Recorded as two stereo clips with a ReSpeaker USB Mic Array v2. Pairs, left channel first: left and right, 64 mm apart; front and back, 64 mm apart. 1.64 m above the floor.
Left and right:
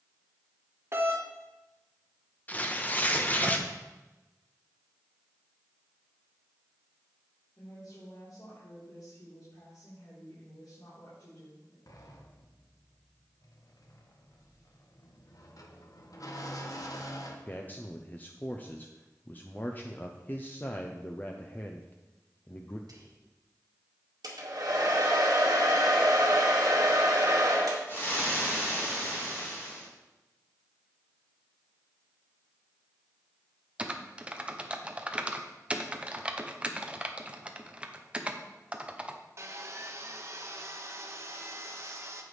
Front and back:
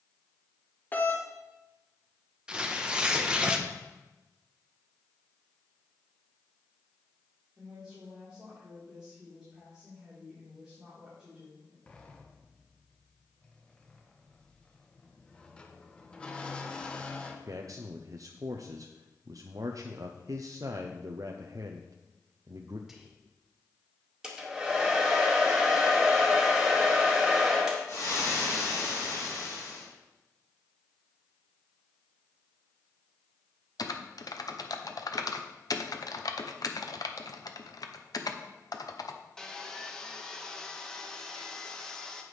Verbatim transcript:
And when Sir Launcelot heard this, he was passing heavy, and wist not what to do. Jackson, with his forces, was marching up his side of the Rappahannock, and the great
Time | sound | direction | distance
0.9 | a doorbell | 55° right | 1.2 m
2.5 | tearing paper | 120° left | 0.7 m
7.6 | a woman speaking | 95° left | 3.5 m
11.9 | a sliding door | 75° left | 1.0 m
17.5 | a man speaking | 150° left | 0.6 m
22.9 | whispering | 95° right | 2 m
24.2 | a hair dryer | 100° right | 1.8 m
27.9 | frying | 40° left | 4.5 m
33.8 | typing on a keyboard | 20° right | 0.7 m
39.4 | sawing | 80° right | 1.0 m